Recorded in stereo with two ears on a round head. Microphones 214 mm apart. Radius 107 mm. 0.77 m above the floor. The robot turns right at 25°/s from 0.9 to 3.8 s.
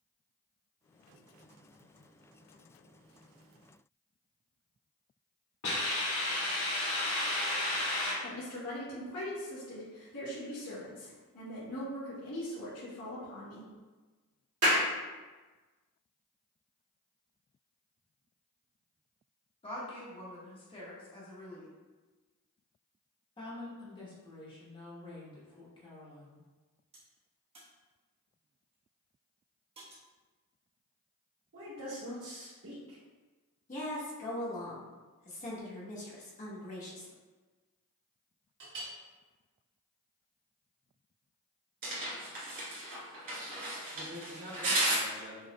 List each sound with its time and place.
5.6 s a hiss: 65° left (ahead or behind), 1.7 m
8.2 s a woman speaking: 75° left (ahead or behind), 1.7 m
14.6 s a clap: 70° right (ahead or behind), 1.6 m
19.6 s a woman speaking: 25° left (ahead or behind), 1.1 m
23.4 s a woman speaking: 20° left (ahead or behind), 0.9 m
26.9 s a crack: 25° right (ahead or behind), 0.8 m
31.5 s a woman speaking: 60° right (ahead or behind), 1.1 m
33.7 s a woman speaking: 35° left (ahead or behind), 1.0 m
38.6 s a clink: 75° right (ahead or behind), 1.9 m
41.8 s tearing paper: 40° right (ahead or behind), 1.6 m
44.0 s a man speaking: 35° right (ahead or behind), 0.5 m